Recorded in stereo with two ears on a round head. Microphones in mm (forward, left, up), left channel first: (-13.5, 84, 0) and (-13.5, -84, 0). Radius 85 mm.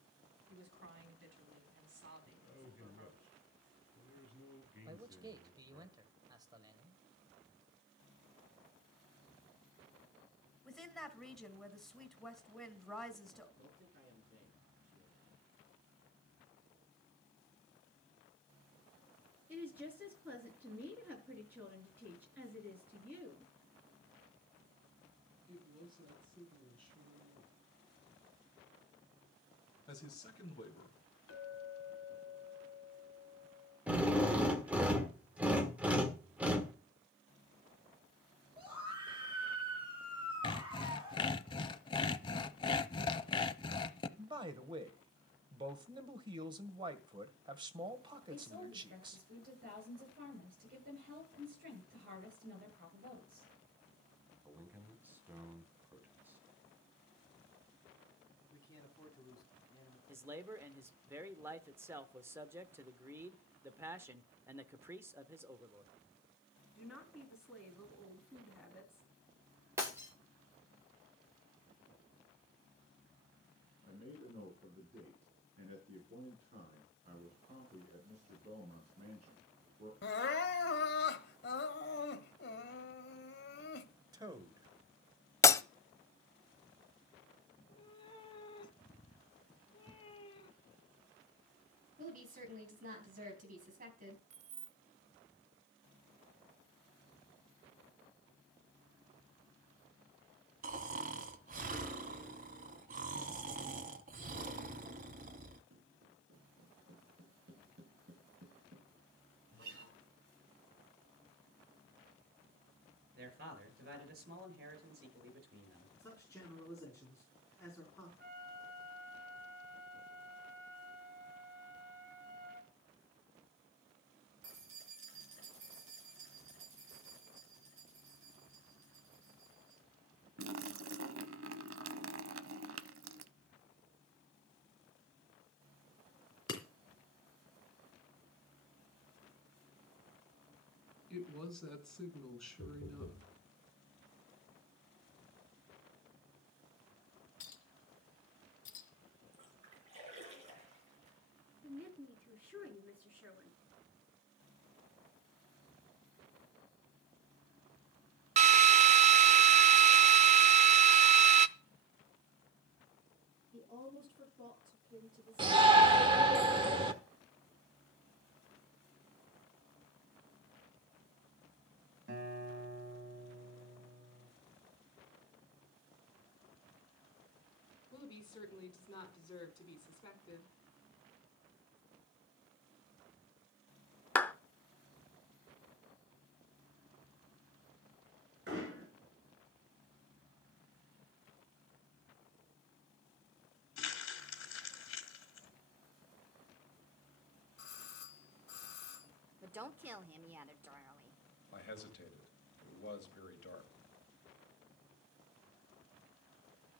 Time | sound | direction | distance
0.5 | a woman speaking | 60° right (ahead or behind) | 3.5 m
2.2 | a man speaking | 15° right (ahead or behind) | 7.5 m
4.8 | a man speaking | 20° right (ahead or behind) | 1.6 m
10.7 | a woman speaking | centre (ahead or behind) | 2.5 m
13.6 | a man speaking | 45° right (ahead or behind) | 7 m
19.5 | a woman speaking | 10° right (ahead or behind) | 5.5 m
25.5 | a woman speaking | 25° right (ahead or behind) | 6.5 m
29.9 | a man speaking | 20° left (ahead or behind) | 3 m
31.3 | a clink | 80° left | 2.5 m
33.9 | a drill | 5° right (ahead or behind) | 1.4 m
38.6 | a scream | 25° right (ahead or behind) | 9 m
40.4 | sawing | 25° left (ahead or behind) | 0.7 m
44.2 | a man speaking | 25° right (ahead or behind) | 1.7 m
48.3 | a woman speaking | 45° right (ahead or behind) | 9 m
54.4 | a man speaking | 10° right (ahead or behind) | 2.5 m
58.5 | a man speaking | 20° left (ahead or behind) | 3.5 m
60.1 | a man speaking | 15° right (ahead or behind) | 0.9 m
66.8 | a woman speaking | 5° right (ahead or behind) | 4.5 m
69.8 | breaking glass | 15° right (ahead or behind) | 3.5 m
73.8 | a man speaking | 35° right (ahead or behind) | 4.5 m
80.0 | crying | 60° left (ahead or behind) | 1.4 m
84.1 | a man speaking | 20° right (ahead or behind) | 1.6 m
85.4 | breaking glass | 15° left (ahead or behind) | 0.8 m
87.5 | a cat meowing | 25° left (ahead or behind) | 1.4 m
92.0 | a woman speaking | 45° right (ahead or behind) | 4 m
94.3 | keys jangling | 35° right (ahead or behind) | 0.6 m
100.6 | snoring | 50° right (ahead or behind) | 1.9 m
105.7 | footsteps | 55° right (ahead or behind) | 4.5 m
109.5 | a guitar | 55° right (ahead or behind) | 6 m
113.2 | a man speaking | 50° right (ahead or behind) | 6.5 m
116.0 | a man speaking | 5° left (ahead or behind) | 4 m
118.2 | a flute | 55° right (ahead or behind) | 6.5 m
124.4 | keys jangling | 40° right (ahead or behind) | 4.5 m
130.4 | a splash | 85° right | 0.8 m
136.5 | breaking glass | 20° left (ahead or behind) | 3.5 m
141.1 | a woman speaking | 5° left (ahead or behind) | 4 m
142.6 | knocking | 70° left (ahead or behind) | 3.5 m
147.4 | a clink | 45° left (ahead or behind) | 3 m
149.3 | a splash | 35° right (ahead or behind) | 5 m
151.6 | a woman speaking | 10° right (ahead or behind) | 5.5 m
158.4 | a drill | 35° right (ahead or behind) | 0.6 m
163.5 | a woman speaking | 25° right (ahead or behind) | 9 m
165.4 | a shout | 25° right (ahead or behind) | 1.3 m
172.1 | a guitar | 55° right (ahead or behind) | 2.5 m
177.9 | a woman speaking | 25° left (ahead or behind) | 3.5 m
184.2 | a clap | 10° left (ahead or behind) | 0.5 m
188.5 | hammering | 55° right (ahead or behind) | 5.5 m
193.8 | crumpling | 75° left (ahead or behind) | 3.5 m
197.6 | a doorbell | 60° left (ahead or behind) | 3.5 m
199.4 | a woman speaking | 10° right (ahead or behind) | 0.8 m
201.5 | a man speaking | 55° left (ahead or behind) | 3 m